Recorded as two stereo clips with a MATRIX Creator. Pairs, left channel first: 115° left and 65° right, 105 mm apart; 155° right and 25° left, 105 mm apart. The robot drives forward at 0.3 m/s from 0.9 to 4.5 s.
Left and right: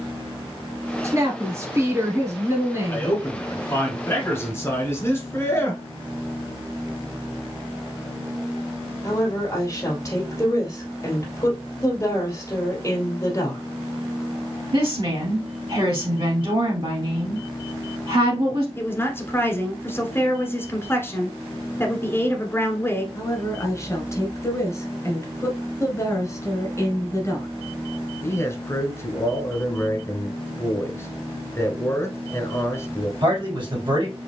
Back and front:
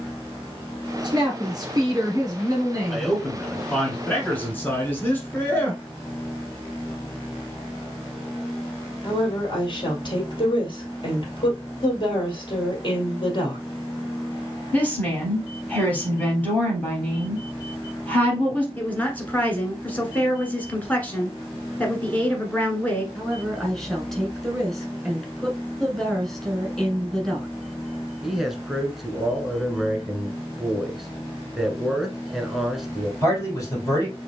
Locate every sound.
1.0 s a woman speaking: 15° right, 2.5 m; by 3.0 s 20° right, 2 m
2.9 s a man speaking: 120° left, 1.5 m; by 5.8 s 150° left, 1.7 m
9.0 s a woman speaking: 170° left, 2.5 m
14.7 s a woman speaking: 85° right, 2.5 m
18.8 s a woman speaking: 145° left, 1.2 m
23.1 s a woman speaking: 115° left, 1.5 m
28.2 s a man speaking: 105° left, 1.1 m
33.2 s a man speaking: 100° right, 3 m